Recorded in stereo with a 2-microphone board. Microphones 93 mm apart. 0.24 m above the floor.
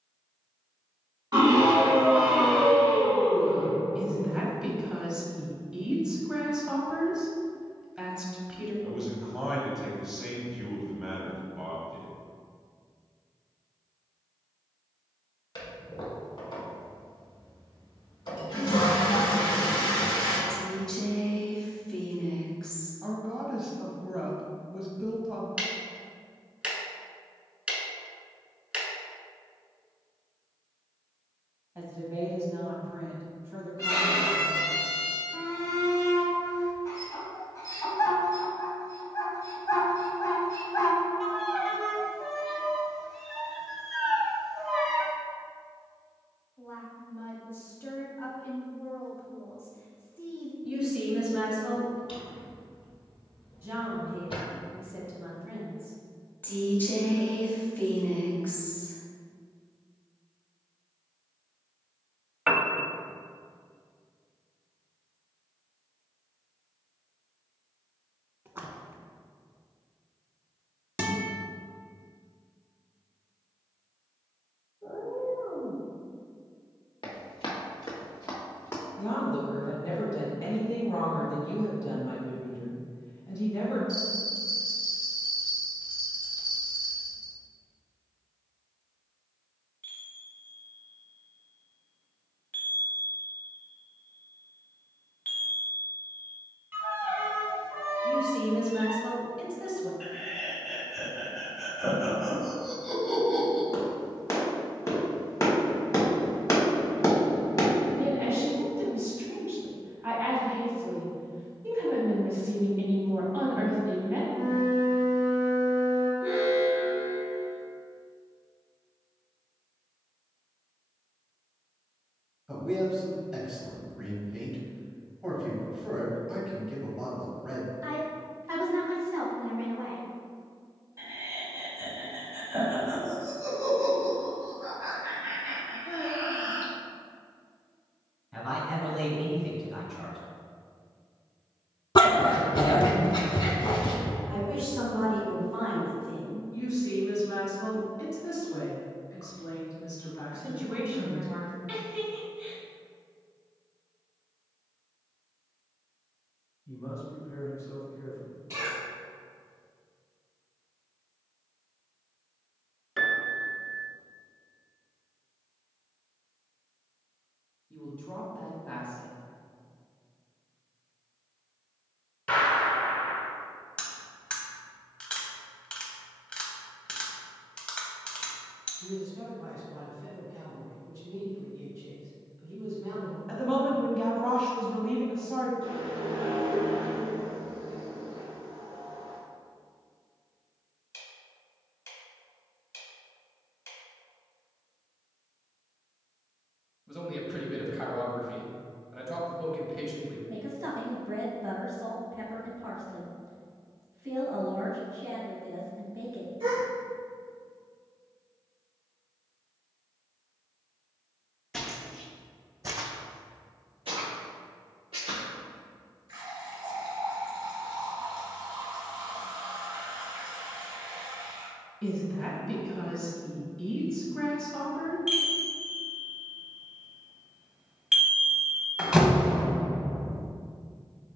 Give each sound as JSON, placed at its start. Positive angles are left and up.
{"t": 1.3, "sound": "a scream", "side_deg": -50, "distance_m": 1.5}
{"t": 4.0, "sound": "a woman speaking", "side_deg": -10, "distance_m": 1.0}
{"t": 8.8, "sound": "a man speaking", "side_deg": -5, "distance_m": 1.2}
{"t": 15.6, "sound": "a toilet flushing", "side_deg": 60, "distance_m": 1.3}
{"t": 20.5, "sound": "a woman speaking", "side_deg": 5, "distance_m": 1.5}
{"t": 23.0, "sound": "a woman speaking", "side_deg": -5, "distance_m": 1.2}
{"t": 25.6, "sound": "ticking", "side_deg": -15, "distance_m": 0.9}
{"t": 31.8, "sound": "a woman speaking", "side_deg": -25, "distance_m": 1.4}
{"t": 33.8, "sound": "a violin", "side_deg": 35, "distance_m": 1.2}
{"t": 35.3, "sound": "a shout", "side_deg": 35, "distance_m": 1.2}
{"t": 41.2, "sound": "a violin", "side_deg": 0, "distance_m": 0.7}
{"t": 46.6, "sound": "a woman speaking", "side_deg": 25, "distance_m": 1.0}
{"t": 50.6, "sound": "a woman speaking", "side_deg": -10, "distance_m": 1.7}
{"t": 52.1, "sound": "a drawer", "side_deg": 85, "distance_m": 1.6}
{"t": 53.6, "sound": "a woman speaking", "side_deg": -25, "distance_m": 1.4}
{"t": 56.4, "sound": "a woman speaking", "side_deg": 20, "distance_m": 1.1}
{"t": 62.5, "sound": "a piano", "side_deg": -10, "distance_m": 0.6}
{"t": 68.5, "sound": "a splash", "side_deg": -25, "distance_m": 0.5}
{"t": 71.0, "sound": "a guitar", "side_deg": -20, "distance_m": 0.6}
{"t": 74.8, "sound": "a cat meowing", "side_deg": 15, "distance_m": 1.4}
{"t": 77.0, "sound": "running footsteps", "side_deg": 70, "distance_m": 1.6}
{"t": 79.0, "sound": "a woman speaking", "side_deg": 45, "distance_m": 1.5}
{"t": 83.9, "sound": "a bell", "side_deg": 55, "distance_m": 1.4}
{"t": 89.8, "sound": "a chime", "side_deg": 20, "distance_m": 0.9}
{"t": 96.7, "sound": "a violin", "side_deg": -25, "distance_m": 0.6}
{"t": 98.0, "sound": "a woman speaking", "side_deg": -10, "distance_m": 1.1}
{"t": 100.0, "sound": "laughter", "side_deg": 0, "distance_m": 0.9}
{"t": 103.7, "sound": "a clap", "side_deg": 35, "distance_m": 1.3}
{"t": 107.9, "sound": "a woman speaking", "side_deg": -30, "distance_m": 1.3}
{"t": 114.3, "sound": "a flute", "side_deg": -50, "distance_m": 1.5}
{"t": 116.2, "sound": "an alarm", "side_deg": -30, "distance_m": 1.8}
{"t": 122.5, "sound": "a man speaking", "side_deg": -5, "distance_m": 1.6}
{"t": 127.8, "sound": "a woman speaking", "side_deg": -35, "distance_m": 1.4}
{"t": 131.0, "sound": "laughter", "side_deg": -35, "distance_m": 1.5}
{"t": 135.8, "sound": "a child speaking", "side_deg": 30, "distance_m": 0.6}
{"t": 138.3, "sound": "a man speaking", "side_deg": 0, "distance_m": 1.6}
{"t": 141.9, "sound": "a dog barking", "side_deg": 60, "distance_m": 0.6}
{"t": 144.3, "sound": "a woman speaking", "side_deg": -20, "distance_m": 1.6}
{"t": 146.5, "sound": "a woman speaking", "side_deg": 40, "distance_m": 1.8}
{"t": 150.3, "sound": "a woman speaking", "side_deg": -15, "distance_m": 1.0}
{"t": 151.7, "sound": "a giggle", "side_deg": -15, "distance_m": 1.4}
{"t": 156.7, "sound": "a man speaking", "side_deg": 35, "distance_m": 1.2}
{"t": 158.5, "sound": "a cough", "side_deg": -35, "distance_m": 1.5}
{"t": 163.0, "sound": "a piano", "side_deg": 5, "distance_m": 0.7}
{"t": 167.7, "sound": "a woman speaking", "side_deg": 15, "distance_m": 1.4}
{"t": 172.3, "sound": "a gunshot", "side_deg": 20, "distance_m": 1.3}
{"t": 173.8, "sound": "cutlery clinking", "side_deg": 10, "distance_m": 0.7}
{"t": 178.8, "sound": "a man speaking", "side_deg": -40, "distance_m": 2.0}
{"t": 183.3, "sound": "a woman speaking", "side_deg": 5, "distance_m": 1.2}
{"t": 185.6, "sound": "a whoosh", "side_deg": -65, "distance_m": 1.4}
{"t": 190.9, "sound": "ticking", "side_deg": 30, "distance_m": 1.1}
{"t": 196.9, "sound": "a man speaking", "side_deg": -5, "distance_m": 1.0}
{"t": 200.3, "sound": "a woman speaking", "side_deg": -35, "distance_m": 1.3}
{"t": 206.4, "sound": "a gasp", "side_deg": -75, "distance_m": 1.7}
{"t": 211.5, "sound": "footsteps", "side_deg": 5, "distance_m": 0.8}
{"t": 216.1, "sound": "a running tap", "side_deg": -60, "distance_m": 1.6}
{"t": 221.8, "sound": "a woman speaking", "side_deg": 10, "distance_m": 1.1}
{"t": 225.1, "sound": "a chime", "side_deg": -5, "distance_m": 1.0}
{"t": 228.8, "sound": "a door slam", "side_deg": -10, "distance_m": 0.8}